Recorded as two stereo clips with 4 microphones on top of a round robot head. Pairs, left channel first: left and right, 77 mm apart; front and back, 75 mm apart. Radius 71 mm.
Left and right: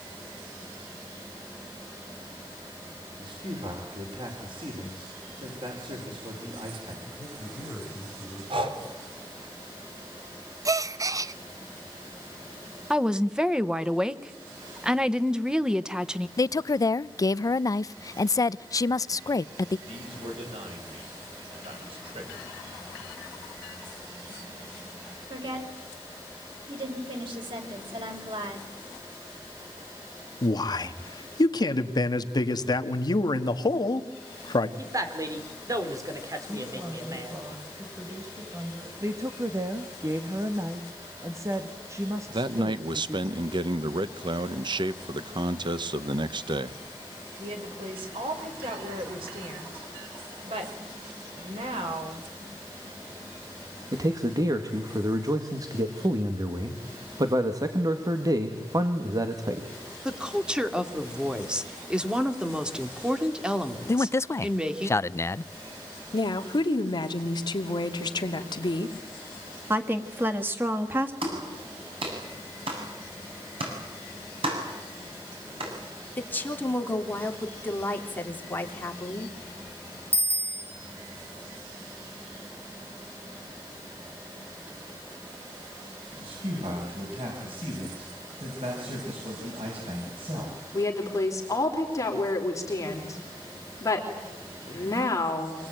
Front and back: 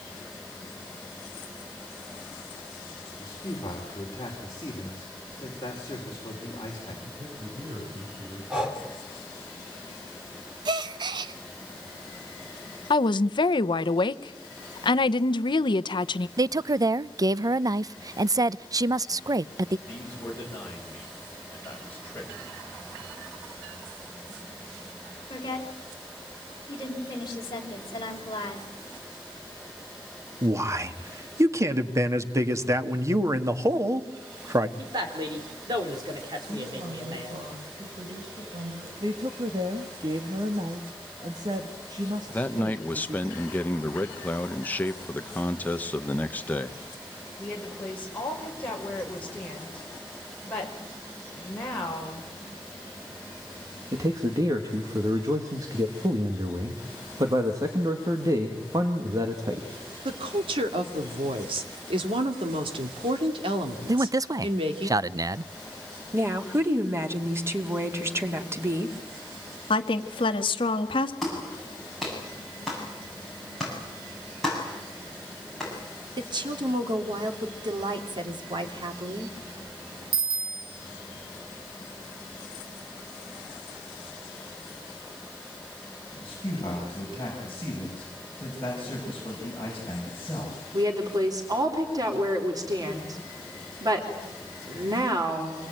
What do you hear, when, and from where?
3.1 s a man speaking: 55° right, 4.5 m
7.0 s a man speaking: 150° right, 7.5 m
8.5 s breathing: 95° right, 3.5 m
10.7 s a gasp: 140° right, 0.9 m
12.9 s a woman speaking: 10° right, 0.9 m
16.4 s a woman speaking: 135° left, 0.6 m
19.9 s a man speaking: 75° right, 7 m
25.3 s a woman speaking: 55° right, 5 m
30.4 s a man speaking: 130° left, 1.7 m
34.8 s a man speaking: 135° right, 4.5 m
36.5 s a woman speaking: 145° right, 7 m
39.0 s a woman speaking: 140° right, 2 m
42.3 s a man speaking: 70° right, 1.2 m
47.4 s a woman speaking: 80° right, 5.5 m
53.9 s a man speaking: 130° right, 2 m
60.0 s a woman speaking: 170° right, 2.5 m
63.9 s a man speaking: 145° left, 0.6 m
66.1 s a woman speaking: 125° left, 2.5 m
69.7 s a woman speaking: 20° right, 1.6 m
71.2 s a clap: 90° right, 8.5 m
76.2 s a woman speaking: 155° left, 3.5 m
80.1 s a bicycle bell: 155° right, 8 m
86.1 s a man speaking: 70° right, 6 m
90.7 s a woman speaking: 140° left, 3.5 m